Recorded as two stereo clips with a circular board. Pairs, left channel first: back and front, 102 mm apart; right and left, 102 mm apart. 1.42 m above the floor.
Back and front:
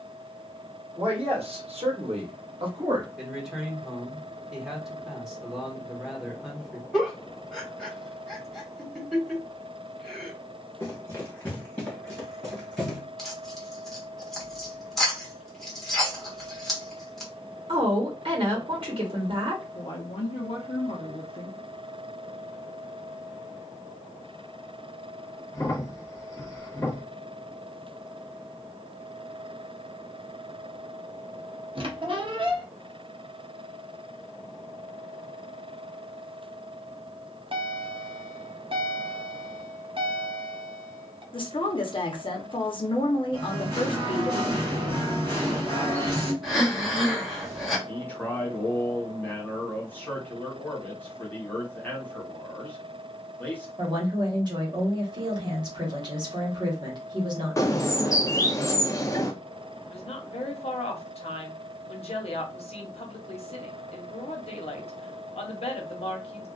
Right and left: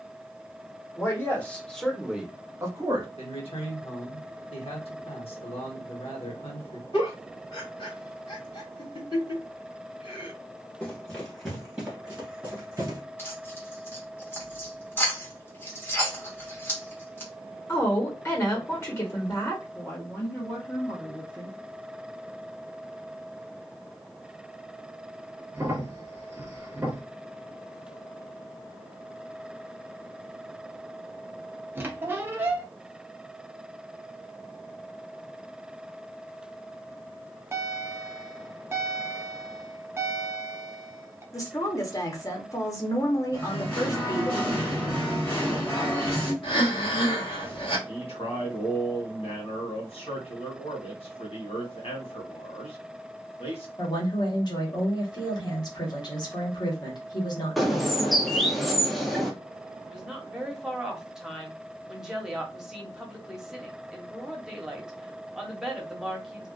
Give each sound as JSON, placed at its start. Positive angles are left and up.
{"t": 1.0, "sound": "a man speaking", "azimuth_deg": -25, "distance_m": 1.2}
{"t": 3.1, "sound": "a man speaking", "azimuth_deg": -85, "distance_m": 1.2}
{"t": 6.9, "sound": "a giggle", "azimuth_deg": -90, "distance_m": 1.7}
{"t": 10.8, "sound": "running footsteps", "azimuth_deg": -155, "distance_m": 1.5}
{"t": 13.2, "sound": "tearing paper", "azimuth_deg": -95, "distance_m": 1.1}
{"t": 17.7, "sound": "a woman speaking", "azimuth_deg": -25, "distance_m": 1.2}
{"t": 19.8, "sound": "a woman speaking", "azimuth_deg": -165, "distance_m": 0.7}
{"t": 25.5, "sound": "a crack", "azimuth_deg": 140, "distance_m": 0.8}
{"t": 31.8, "sound": "a squeak", "azimuth_deg": 20, "distance_m": 0.5}
{"t": 36.9, "sound": "a bell", "azimuth_deg": 25, "distance_m": 0.5}
{"t": 41.3, "sound": "a woman speaking", "azimuth_deg": -145, "distance_m": 0.8}
{"t": 43.3, "sound": "singing", "azimuth_deg": -25, "distance_m": 1.6}
{"t": 46.4, "sound": "breathing", "azimuth_deg": -90, "distance_m": 1.1}
{"t": 47.9, "sound": "a man speaking", "azimuth_deg": -110, "distance_m": 1.3}
{"t": 53.8, "sound": "a woman speaking", "azimuth_deg": -45, "distance_m": 1.2}
{"t": 57.6, "sound": "a bird", "azimuth_deg": 180, "distance_m": 0.6}
{"t": 59.9, "sound": "a woman speaking", "azimuth_deg": 175, "distance_m": 0.9}